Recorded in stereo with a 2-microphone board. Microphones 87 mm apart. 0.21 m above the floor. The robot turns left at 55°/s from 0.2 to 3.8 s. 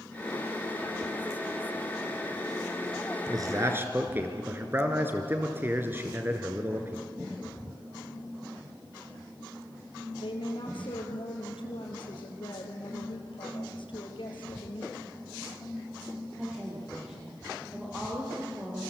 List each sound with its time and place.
3.3 s a man speaking: 50° right (ahead or behind), 2.5 m; by 7.0 s 25° right (ahead or behind), 2.5 m
10.2 s a woman speaking: 75° left (ahead or behind), 4 m
16.4 s a woman speaking: 10° right (ahead or behind), 6 m